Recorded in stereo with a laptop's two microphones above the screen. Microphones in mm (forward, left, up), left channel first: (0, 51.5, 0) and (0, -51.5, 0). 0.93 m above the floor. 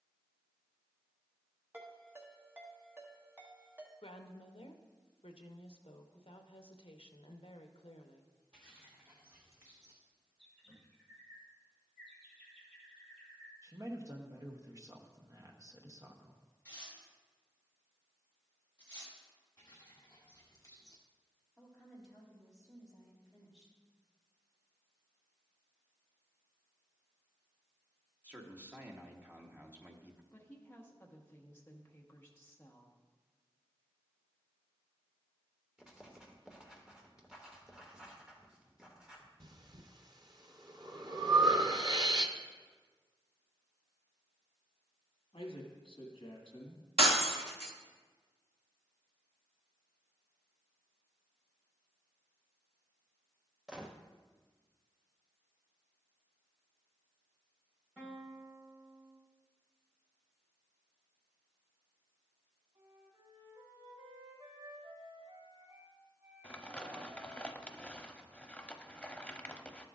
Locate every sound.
1.7 s a ringtone: 20° right (ahead or behind), 0.8 m
4.0 s a woman speaking: 70° left (ahead or behind), 0.7 m
8.5 s footsteps: 60° right (ahead or behind), 2.0 m; by 9.9 s 75° right (ahead or behind), 3.5 m
10.4 s a bird: 5° right (ahead or behind), 1.9 m
13.6 s a man speaking: 30° right (ahead or behind), 0.8 m
16.6 s tearing paper: 20° left (ahead or behind), 2.5 m
19.6 s footsteps: 35° left (ahead or behind), 2.0 m; by 21.0 s 30° left (ahead or behind), 1.3 m
21.6 s a woman speaking: 10° right (ahead or behind), 2 m
28.2 s a man speaking: 20° right (ahead or behind), 0.8 m
30.3 s a woman speaking: 25° left (ahead or behind), 0.9 m
35.8 s writing: 10° right (ahead or behind), 1.0 m
39.4 s breathing: 45° right (ahead or behind), 0.6 m
45.3 s a man speaking: 65° left (ahead or behind), 1.6 m
47.0 s breaking glass: 80° right, 0.9 m
53.7 s a gunshot: 10° right (ahead or behind), 0.6 m
58.0 s a guitar: 15° right (ahead or behind), 1.9 m
62.8 s a flute: 60° right (ahead or behind), 3 m
66.4 s crumpling: 10° left (ahead or behind), 0.6 m